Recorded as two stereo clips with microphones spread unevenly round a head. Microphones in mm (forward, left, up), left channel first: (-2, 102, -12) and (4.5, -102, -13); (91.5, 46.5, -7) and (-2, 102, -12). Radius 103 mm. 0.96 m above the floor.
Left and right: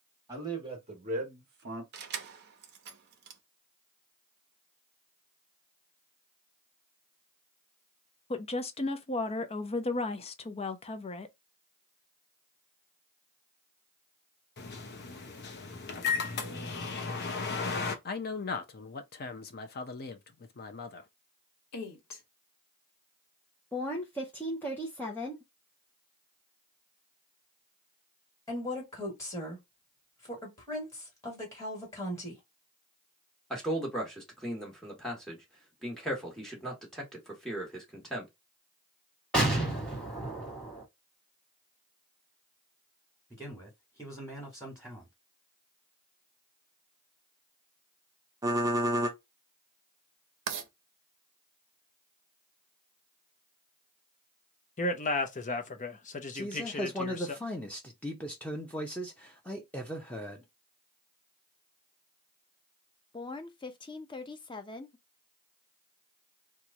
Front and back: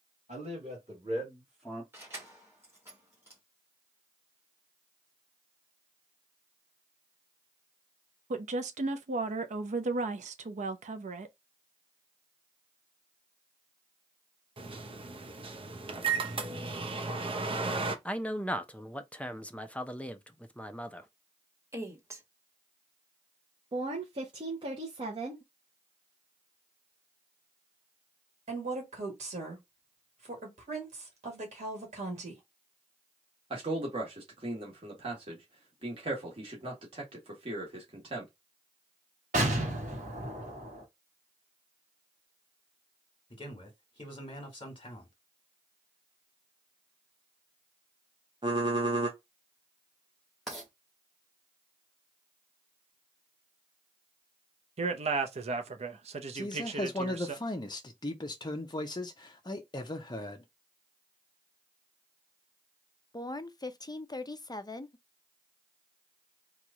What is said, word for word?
I live at the Red Farm. Put just enough water over the rice to well cover it. I know not on what terms my father lived with my mother. Eight. Born fifteen thirty-seven. And what a coat, sir, for a prince of the Cavalcanti. I stole the brushes to clean them from the passage, being careful he should not detect it for fear of his contempt. Begin with, he was a man of some talent. Here at last is Africa, such as you Caesar pictured it has one of yourself. The finest, deepest toned voices I ever heard. Born fifteen thirty-seven.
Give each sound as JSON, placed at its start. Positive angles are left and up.
{"t": 0.3, "sound": "a man speaking", "azimuth_deg": -165, "distance_m": 1.3}
{"t": 1.9, "sound": "keys jangling", "azimuth_deg": -130, "distance_m": 0.8}
{"t": 8.3, "sound": "a woman speaking", "azimuth_deg": 155, "distance_m": 0.6}
{"t": 14.6, "sound": "a microwave", "azimuth_deg": 125, "distance_m": 0.7}
{"t": 18.1, "sound": "a man speaking", "azimuth_deg": 50, "distance_m": 0.5}
{"t": 21.7, "sound": "a woman speaking", "azimuth_deg": 85, "distance_m": 1.4}
{"t": 23.7, "sound": "a woman speaking", "azimuth_deg": 170, "distance_m": 0.7}
{"t": 28.5, "sound": "a woman speaking", "azimuth_deg": 165, "distance_m": 1.6}
{"t": 33.5, "sound": "a man speaking", "azimuth_deg": 180, "distance_m": 1.3}
{"t": 39.3, "sound": "an explosion", "azimuth_deg": 175, "distance_m": 1.5}
{"t": 43.3, "sound": "a man speaking", "azimuth_deg": 5, "distance_m": 1.3}
{"t": 48.4, "sound": "typing on a keyboard", "azimuth_deg": -160, "distance_m": 0.6}
{"t": 50.5, "sound": "writing", "azimuth_deg": -120, "distance_m": 0.8}
{"t": 54.8, "sound": "a man speaking", "azimuth_deg": 145, "distance_m": 0.7}
{"t": 56.4, "sound": "a man speaking", "azimuth_deg": 10, "distance_m": 0.6}
{"t": 63.1, "sound": "a woman speaking", "azimuth_deg": 25, "distance_m": 0.6}